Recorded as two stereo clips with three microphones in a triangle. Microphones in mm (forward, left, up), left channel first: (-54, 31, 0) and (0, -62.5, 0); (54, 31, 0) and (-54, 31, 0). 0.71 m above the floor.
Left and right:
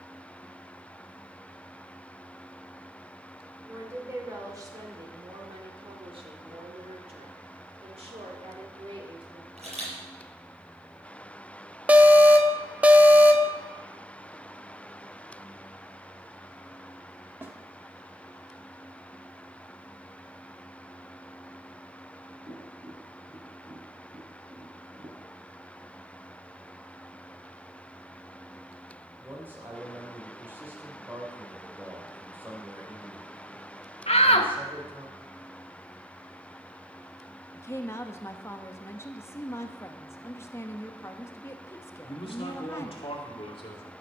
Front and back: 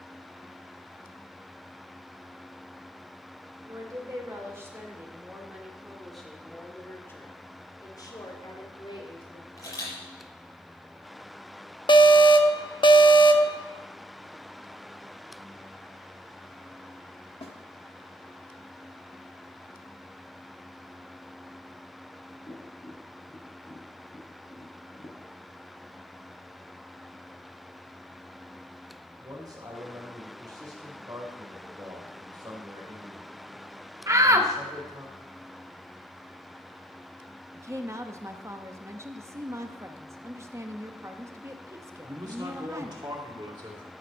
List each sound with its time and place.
3.6 s a woman speaking: 125° right, 2.5 m; by 9.5 s 25° right, 2 m
9.6 s a camera shutter: 55° right, 6 m
11.9 s an alarm: 10° left, 0.7 m
17.4 s a snare drum: 5° left, 1.1 m
22.5 s tapping: 45° right, 4 m
29.2 s a man speaking: 130° right, 3 m
34.1 s a shout: 120° left, 1.1 m
37.5 s a woman speaking: 155° left, 0.8 m
42.0 s a man speaking: 140° left, 2.5 m